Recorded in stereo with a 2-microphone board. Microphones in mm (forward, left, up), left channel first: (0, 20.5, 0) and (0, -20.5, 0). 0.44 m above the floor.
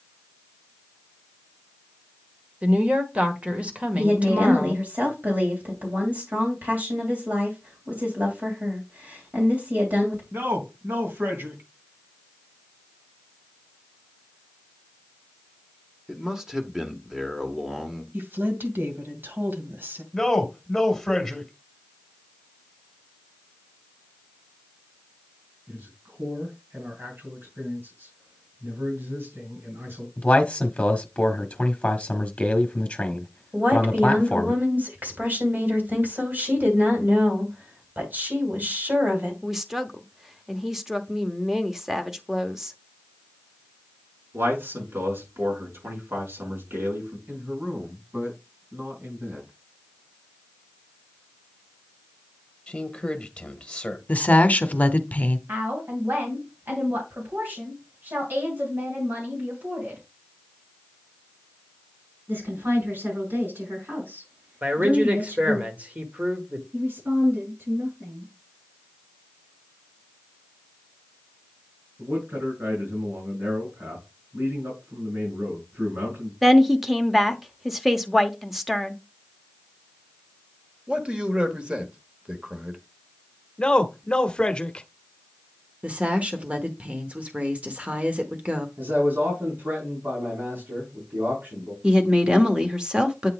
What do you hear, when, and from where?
2.6 s a woman speaking: 35° right (ahead or behind), 1.5 m
4.0 s a woman speaking: 55° right (ahead or behind), 3 m
10.3 s a man speaking: 75° right (ahead or behind), 3 m
16.1 s a man speaking: 15° right (ahead or behind), 1.5 m
18.1 s a woman speaking: 65° right (ahead or behind), 2.5 m
20.1 s a man speaking: 5° left (ahead or behind), 2 m
25.7 s a man speaking: 75° right (ahead or behind), 3 m
30.2 s a man speaking: 25° left (ahead or behind), 1.2 m
33.5 s a woman speaking: 50° right (ahead or behind), 3 m
39.4 s a woman speaking: 10° right (ahead or behind), 0.9 m
44.3 s a man speaking: 75° right (ahead or behind), 5.5 m
47.3 s a man speaking: 75° right (ahead or behind), 3.5 m
52.7 s a man speaking: 15° left (ahead or behind), 1.3 m
54.1 s a woman speaking: 40° left (ahead or behind), 1.0 m
55.5 s a woman speaking: 70° right (ahead or behind), 2.5 m
62.3 s a woman speaking: 75° right (ahead or behind), 5 m
64.6 s a man speaking: 40° right (ahead or behind), 1.7 m
66.7 s a woman speaking: 80° right, 5 m
72.0 s a man speaking: 75° right (ahead or behind), 5.5 m
76.4 s a woman speaking: 5° right (ahead or behind), 0.9 m
80.9 s a man speaking: 25° right (ahead or behind), 1.5 m
83.6 s a man speaking: 25° left (ahead or behind), 0.9 m
85.8 s a woman speaking: 35° right (ahead or behind), 1.0 m
88.8 s a man speaking: 70° right (ahead or behind), 4 m
91.8 s a woman speaking: 25° right (ahead or behind), 1.4 m